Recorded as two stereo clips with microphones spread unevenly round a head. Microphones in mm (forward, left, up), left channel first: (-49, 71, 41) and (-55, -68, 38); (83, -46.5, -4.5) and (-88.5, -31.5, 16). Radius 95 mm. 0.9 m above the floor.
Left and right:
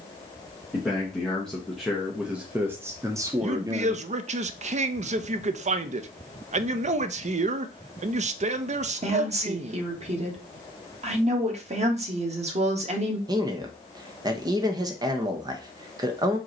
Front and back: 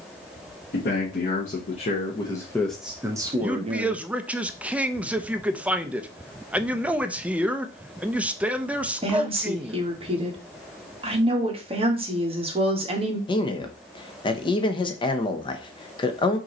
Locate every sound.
0.7 s a man speaking: 5° left, 1.4 m; by 4.0 s 150° right, 1.1 m
3.4 s a man speaking: 100° right, 0.5 m
9.0 s a woman speaking: 125° right, 1.4 m
13.3 s a man speaking: 45° right, 0.8 m